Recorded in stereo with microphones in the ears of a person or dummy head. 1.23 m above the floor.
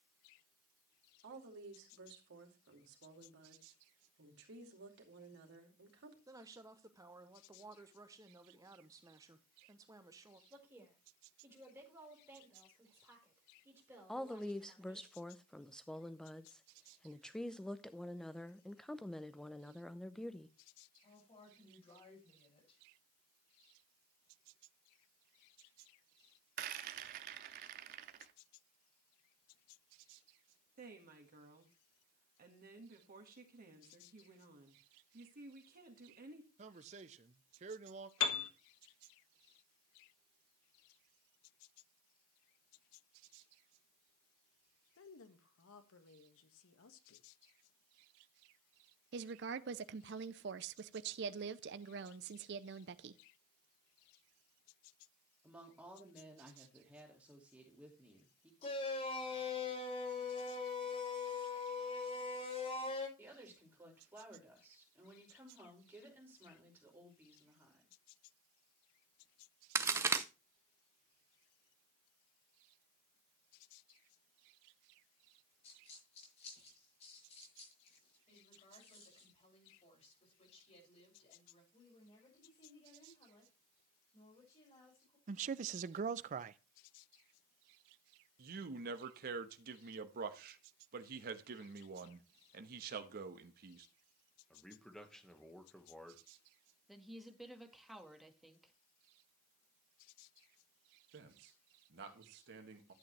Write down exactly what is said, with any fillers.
All the leaves burst forth from the swollen buds, and the trees looked at one another and come. Then I shut off the power and let the waters rush in over the atom smasher and swam ashore. Look here. He drew a big roll of bank bills from his pocket. Each bill. All the leaves burst forth from the swollen buds, and the trees looked at one another and complimented one another on their beauty. How far can you drive me in it? Say, my girl. And then, before she could answer, he went on. You see, we can't do any conversation carried along. Bend them properly as you see us do. His regard was a compelling force with which he had lived and grown since he had known Becky. Among all the men I have had associated with me, he... The others can collect flower dust, and when you come home, give it in smartly to the old bees in the hive. His regard was a compelling force with which he had lived and grown. We were never to be seen together in public, nor would she allow us to... I'm sure this is a girl's cry. You never cared to give me a brush, but he has given me one. And he shall go in peace. A reproduction of a work of art. Then he is a bit of a coward, I think. Then, notwithstanding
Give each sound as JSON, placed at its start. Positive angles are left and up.
{"t": 1.2, "sound": "a woman speaking", "side_deg": -75, "distance_m": 2.5}
{"t": 6.3, "sound": "a woman speaking", "side_deg": -20, "distance_m": 1.1}
{"t": 10.5, "sound": "a woman speaking", "side_deg": -15, "distance_m": 4.0}
{"t": 14.1, "sound": "a woman speaking", "side_deg": 0, "distance_m": 0.7}
{"t": 21.0, "sound": "a woman speaking", "side_deg": 30, "distance_m": 6.0}
{"t": 26.6, "sound": "a rattle", "side_deg": -45, "distance_m": 0.9}
{"t": 30.8, "sound": "a woman speaking", "side_deg": -50, "distance_m": 1.8}
{"t": 36.6, "sound": "a man speaking", "side_deg": -40, "distance_m": 0.6}
{"t": 38.2, "sound": "a piano", "side_deg": 70, "distance_m": 1.6}
{"t": 45.0, "sound": "a woman speaking", "side_deg": 75, "distance_m": 1.7}
{"t": 49.1, "sound": "a woman speaking", "side_deg": -60, "distance_m": 0.5}
{"t": 55.4, "sound": "a woman speaking", "side_deg": -10, "distance_m": 2.0}
{"t": 58.6, "sound": "a shout", "side_deg": 35, "distance_m": 5.5}
{"t": 63.2, "sound": "a woman speaking", "side_deg": -10, "distance_m": 5.5}
{"t": 69.8, "sound": "a crack", "side_deg": -15, "distance_m": 0.5}
{"t": 75.6, "sound": "a dropped coin", "side_deg": 35, "distance_m": 7.0}
{"t": 78.3, "sound": "a woman speaking", "side_deg": 35, "distance_m": 7.0}
{"t": 81.7, "sound": "a woman speaking", "side_deg": 30, "distance_m": 5.0}
{"t": 85.3, "sound": "a man speaking", "side_deg": -45, "distance_m": 0.5}
{"t": 88.4, "sound": "a man speaking", "side_deg": -55, "distance_m": 1.1}
{"t": 94.5, "sound": "a man speaking", "side_deg": 0, "distance_m": 1.4}
{"t": 96.9, "sound": "a woman speaking", "side_deg": 0, "distance_m": 1.6}
{"t": 101.1, "sound": "a man speaking", "side_deg": -65, "distance_m": 1.9}